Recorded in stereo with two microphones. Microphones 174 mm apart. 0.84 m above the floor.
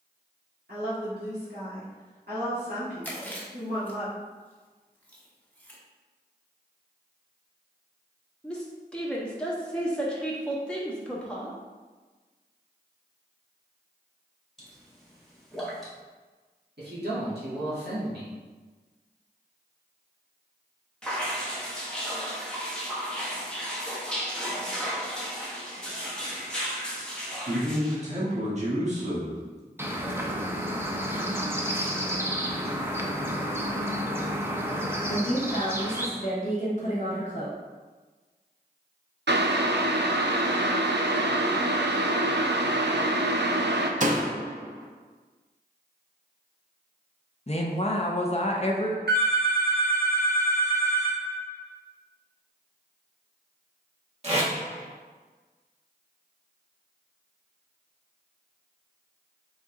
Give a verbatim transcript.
I love the blue sky. I love some people who won't love. Miss Stevens does say such hateful things, Papa. If you don't, you will offend me. Even in the Temple of Jerusalem. And you found Missus Van Degen putting on her cloak. Then why was I ever...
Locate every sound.
0.7 s a woman speaking: 70° right (ahead or behind), 2.0 m
3.0 s chewing: 10° left (ahead or behind), 0.9 m
8.4 s a woman speaking: 5° left (ahead or behind), 1.1 m
14.6 s a pop: centre (ahead or behind), 1.7 m
16.8 s a man speaking: 70° right (ahead or behind), 1.7 m
21.0 s dripping: 5° left (ahead or behind), 1.0 m
27.5 s a man speaking: 40° right (ahead or behind), 1.2 m
29.8 s a bird: 15° right (ahead or behind), 0.6 m
35.1 s a woman speaking: 40° left (ahead or behind), 1.3 m
39.3 s boiling: 85° right, 0.5 m
44.0 s a door slam: 45° right (ahead or behind), 0.7 m
47.5 s a woman speaking: 40° left (ahead or behind), 0.6 m
49.1 s a phone ringing: 75° right (ahead or behind), 1.3 m
54.2 s tape being pulled: 40° right (ahead or behind), 1.8 m